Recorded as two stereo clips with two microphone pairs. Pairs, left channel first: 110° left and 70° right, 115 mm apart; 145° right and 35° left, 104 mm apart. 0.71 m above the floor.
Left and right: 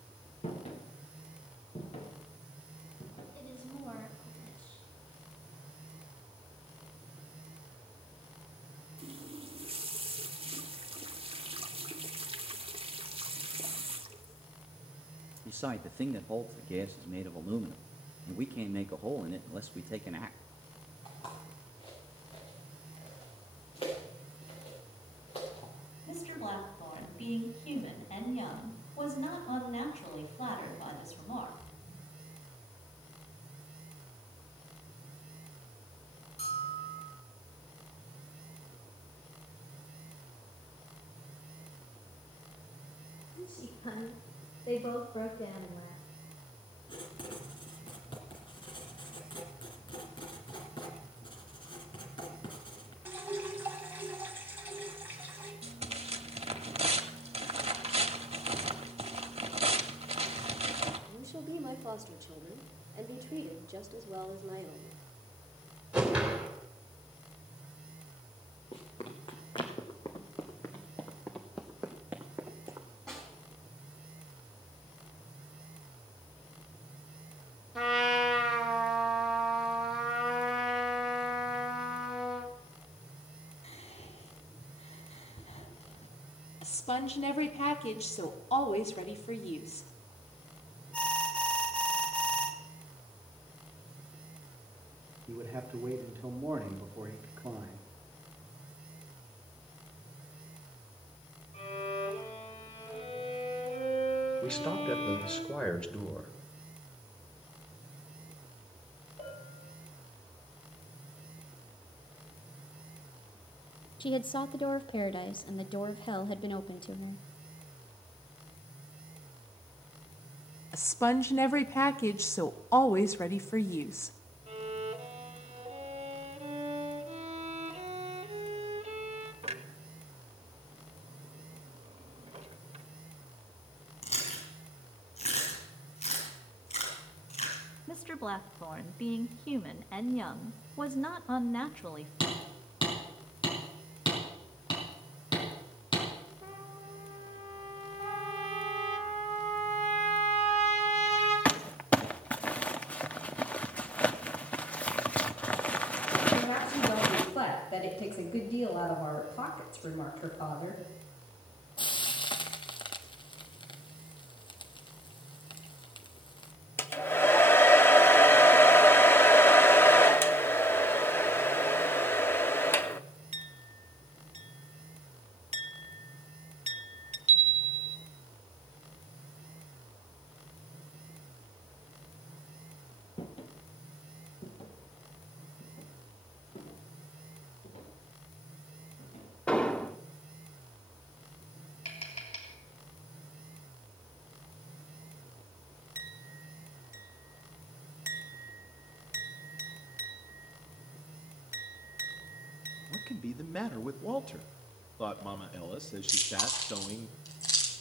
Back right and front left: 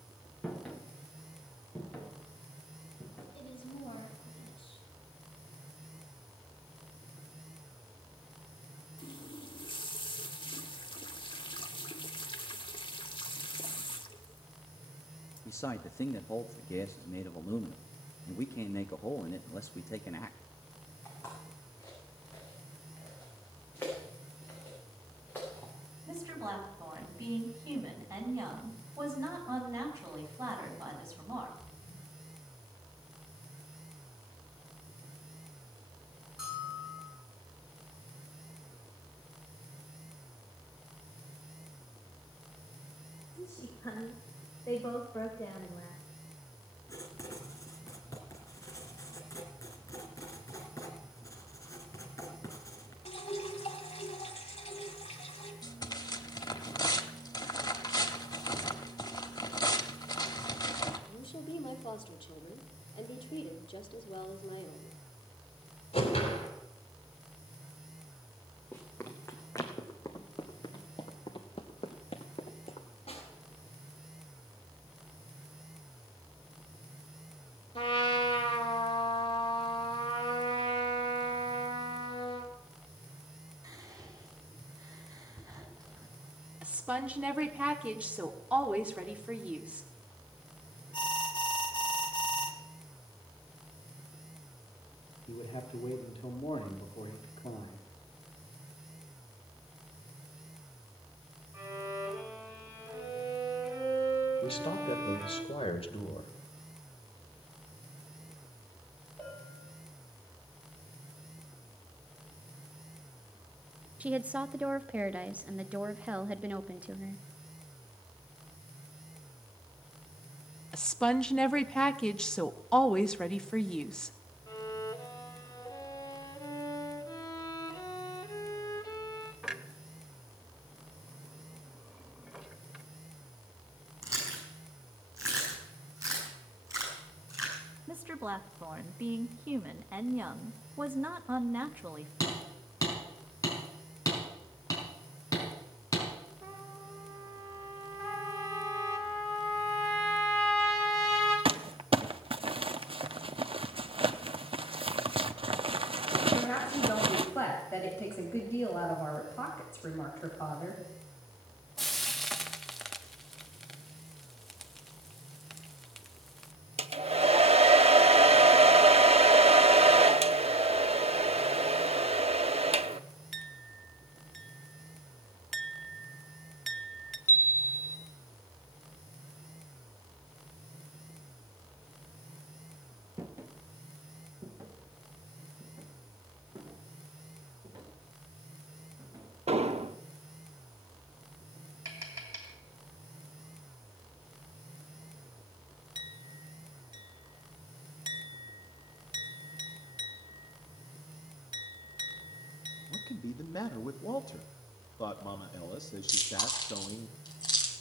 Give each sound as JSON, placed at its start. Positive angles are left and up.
{"t": 0.4, "sound": "footsteps", "azimuth_deg": 130, "distance_m": 3.5}
{"t": 3.3, "sound": "a woman speaking", "azimuth_deg": -175, "distance_m": 4.5}
{"t": 9.0, "sound": "a running tap", "azimuth_deg": -105, "distance_m": 1.0}
{"t": 15.4, "sound": "a man speaking", "azimuth_deg": -115, "distance_m": 0.6}
{"t": 21.1, "sound": "footsteps", "azimuth_deg": 145, "distance_m": 8.0}
{"t": 26.1, "sound": "a woman speaking", "azimuth_deg": 95, "distance_m": 5.0}
{"t": 31.6, "sound": "a splash", "azimuth_deg": 165, "distance_m": 3.5}
{"t": 36.4, "sound": "a bell", "azimuth_deg": 120, "distance_m": 8.0}
{"t": 43.3, "sound": "a woman speaking", "azimuth_deg": 150, "distance_m": 2.5}
{"t": 46.9, "sound": "writing", "azimuth_deg": 155, "distance_m": 2.5}
{"t": 53.0, "sound": "dripping", "azimuth_deg": -140, "distance_m": 2.0}
{"t": 55.6, "sound": "tearing paper", "azimuth_deg": -95, "distance_m": 1.2}
{"t": 61.1, "sound": "a woman speaking", "azimuth_deg": -125, "distance_m": 1.9}
{"t": 65.9, "sound": "a whoosh", "azimuth_deg": -150, "distance_m": 3.0}
{"t": 68.7, "sound": "running footsteps", "azimuth_deg": 145, "distance_m": 3.0}
{"t": 73.1, "sound": "a snare drum", "azimuth_deg": -165, "distance_m": 6.5}
{"t": 77.8, "sound": "a trumpet", "azimuth_deg": -155, "distance_m": 2.0}
{"t": 83.6, "sound": "whispering", "azimuth_deg": 90, "distance_m": 5.0}
{"t": 86.6, "sound": "a woman speaking", "azimuth_deg": 110, "distance_m": 1.7}
{"t": 90.9, "sound": "an alarm", "azimuth_deg": -175, "distance_m": 1.8}
{"t": 95.3, "sound": "a man speaking", "azimuth_deg": -140, "distance_m": 2.0}
{"t": 101.5, "sound": "a violin", "azimuth_deg": 105, "distance_m": 9.0}
{"t": 104.4, "sound": "a man speaking", "azimuth_deg": -170, "distance_m": 2.0}
{"t": 109.2, "sound": "a bell", "azimuth_deg": 140, "distance_m": 8.0}
{"t": 114.0, "sound": "a woman speaking", "azimuth_deg": 100, "distance_m": 0.6}
{"t": 120.7, "sound": "a woman speaking", "azimuth_deg": 135, "distance_m": 0.6}
{"t": 124.5, "sound": "a violin", "azimuth_deg": -90, "distance_m": 1.2}
{"t": 129.4, "sound": "a clunk", "azimuth_deg": -50, "distance_m": 0.9}
{"t": 134.0, "sound": "chewing", "azimuth_deg": 95, "distance_m": 5.5}
{"t": 137.9, "sound": "a woman speaking", "azimuth_deg": 45, "distance_m": 0.7}
{"t": 142.2, "sound": "hammering", "azimuth_deg": 155, "distance_m": 5.0}
{"t": 146.4, "sound": "a trumpet", "azimuth_deg": -25, "distance_m": 1.7}
{"t": 148.0, "sound": "a trumpet", "azimuth_deg": 130, "distance_m": 5.0}
{"t": 151.4, "sound": "crumpling", "azimuth_deg": 30, "distance_m": 0.7}
{"t": 156.3, "sound": "a woman speaking", "azimuth_deg": 145, "distance_m": 3.5}
{"t": 161.8, "sound": "frying", "azimuth_deg": 125, "distance_m": 0.9}
{"t": 166.8, "sound": "a hair dryer", "azimuth_deg": 40, "distance_m": 0.6}
{"t": 173.3, "sound": "a clink", "azimuth_deg": -55, "distance_m": 0.8}
{"t": 177.3, "sound": "a chime", "azimuth_deg": -75, "distance_m": 0.8}
{"t": 183.2, "sound": "footsteps", "azimuth_deg": 90, "distance_m": 1.0}
{"t": 189.5, "sound": "an explosion", "azimuth_deg": 30, "distance_m": 0.6}
{"t": 191.8, "sound": "tapping", "azimuth_deg": 95, "distance_m": 3.0}
{"t": 195.9, "sound": "a clink", "azimuth_deg": -5, "distance_m": 1.1}
{"t": 202.9, "sound": "a man speaking", "azimuth_deg": -170, "distance_m": 0.9}
{"t": 206.1, "sound": "chewing", "azimuth_deg": 165, "distance_m": 3.5}